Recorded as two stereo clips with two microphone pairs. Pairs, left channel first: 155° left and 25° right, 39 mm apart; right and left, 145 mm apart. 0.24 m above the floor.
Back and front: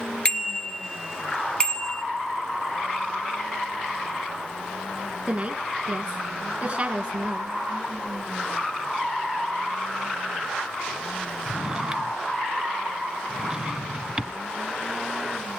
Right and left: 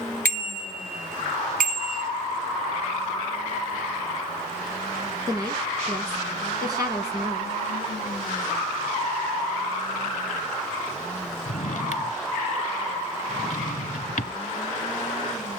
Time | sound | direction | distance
0.2 | a bicycle bell | 90° left | 2.5 m
5.3 | a woman speaking | 30° left | 2.5 m
11.4 | a drawer | 90° right | 1.1 m